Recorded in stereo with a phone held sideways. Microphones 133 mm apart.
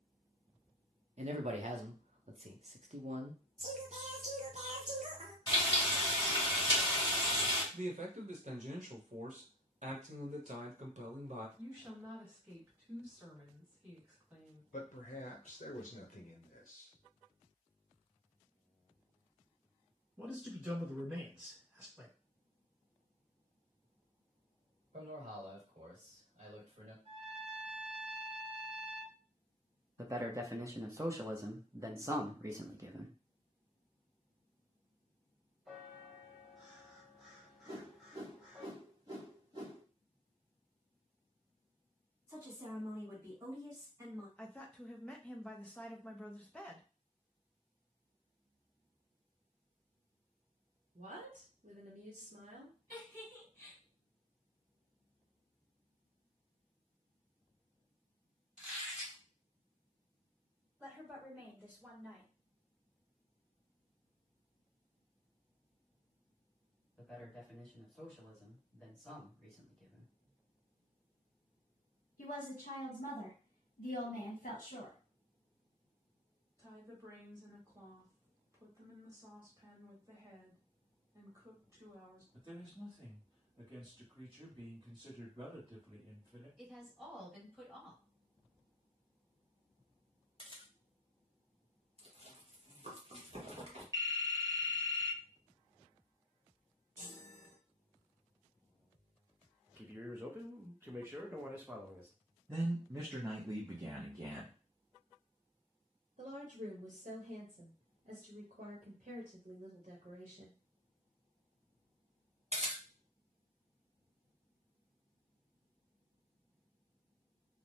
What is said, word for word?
And everybody has them. Let's see, sixty-one. The effect of this tangential force, acting on the tide, compelling by... You shall not escape two sermons, he exclaimed. But perhaps there was nothing in this. What is to be done with the remains? Asked Blaine. From Norhala, of course. I looked for no... A better definition of socialism than some recently given. Such a ceremony would be odious and mon- I thought to have met him by the side of my brother's bed. What? With an amused smile? Let her but remain this one night. A better definition of socialism than some recently given. He was the child's mother. The old man felt sure. Tie the brains in a cloth, put them in the saucepan with the head, and cook two hours. But there is nothing against a creature being considered relatively infinite. It has all been put off. Keep your ears open to make sure no one is following us. Then Mister Knightley began again. The large room was so handsome as to require comparatively little decoration.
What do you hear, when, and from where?
1.2 s a man speaking: 55° right (ahead or behind), 0.6 m
3.6 s singing: 55° right (ahead or behind), 0.6 m
5.5 s frying: 35° left (ahead or behind), 1.7 m
7.7 s a man speaking: 65° right (ahead or behind), 0.8 m
11.6 s a woman speaking: 10° right (ahead or behind), 1.3 m
14.7 s a man speaking: 75° left (ahead or behind), 0.6 m
20.2 s a man speaking: 10° right (ahead or behind), 1.5 m
24.9 s a man speaking: 55° right (ahead or behind), 1.4 m
27.1 s a trumpet: 50° right (ahead or behind), 0.6 m
30.0 s a man speaking: 20° right (ahead or behind), 0.5 m
35.7 s a bell: 5° right (ahead or behind), 0.9 m
37.7 s a whoosh: 25° right (ahead or behind), 1.1 m
42.3 s a woman speaking: 25° right (ahead or behind), 1.2 m
44.4 s a woman speaking: 10° left (ahead or behind), 0.5 m
51.0 s a woman speaking: 65° right (ahead or behind), 0.8 m
52.9 s a giggle: 20° left (ahead or behind), 1.9 m
58.6 s a squeak: 10° right (ahead or behind), 1.3 m
60.8 s a woman speaking: 10° right (ahead or behind), 1.1 m
67.0 s a man speaking: 5° left (ahead or behind), 1.5 m
72.2 s a woman speaking: 80° left, 0.9 m
76.6 s a woman speaking: 25° right (ahead or behind), 1.2 m
82.3 s a man speaking: 40° right (ahead or behind), 1.3 m
86.6 s a woman speaking: 5° right (ahead or behind), 1.5 m
90.4 s a camera shutter: 40° left (ahead or behind), 0.5 m
92.0 s chewing: 45° right (ahead or behind), 0.9 m
93.9 s a phone ringing: 25° right (ahead or behind), 0.7 m
97.0 s a chime: 65° right (ahead or behind), 1.4 m
99.8 s a man speaking: 15° right (ahead or behind), 0.5 m
102.5 s a man speaking: 25° right (ahead or behind), 0.6 m
106.2 s a woman speaking: 70° right (ahead or behind), 0.8 m
112.5 s a camera shutter: 55° right (ahead or behind), 0.6 m